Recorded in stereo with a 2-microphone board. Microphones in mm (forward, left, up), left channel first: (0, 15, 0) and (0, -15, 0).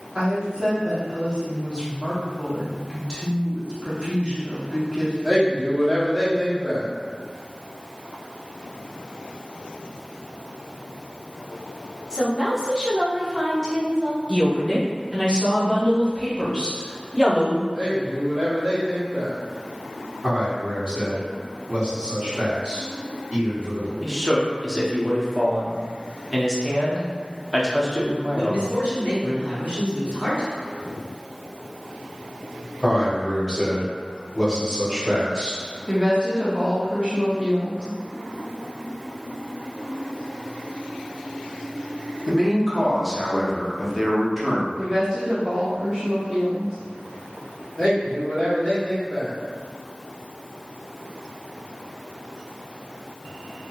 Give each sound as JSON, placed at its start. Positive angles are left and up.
{"t": 0.1, "sound": "a woman speaking", "side_deg": -35, "distance_m": 1.0}
{"t": 5.2, "sound": "a man speaking", "side_deg": -10, "distance_m": 0.7}
{"t": 12.1, "sound": "a woman speaking", "side_deg": 15, "distance_m": 1.2}
{"t": 14.3, "sound": "a woman speaking", "side_deg": 25, "distance_m": 0.9}
{"t": 17.7, "sound": "a man speaking", "side_deg": -30, "distance_m": 0.7}
{"t": 20.2, "sound": "a man speaking", "side_deg": -40, "distance_m": 1.3}
{"t": 24.0, "sound": "a man speaking", "side_deg": 10, "distance_m": 0.6}
{"t": 28.3, "sound": "a man speaking", "side_deg": 50, "distance_m": 1.4}
{"t": 32.8, "sound": "a man speaking", "side_deg": 20, "distance_m": 1.1}
{"t": 35.9, "sound": "a woman speaking", "side_deg": -30, "distance_m": 0.8}
{"t": 42.3, "sound": "a man speaking", "side_deg": -15, "distance_m": 0.7}
{"t": 44.8, "sound": "a woman speaking", "side_deg": -15, "distance_m": 0.6}
{"t": 47.8, "sound": "a man speaking", "side_deg": 30, "distance_m": 1.1}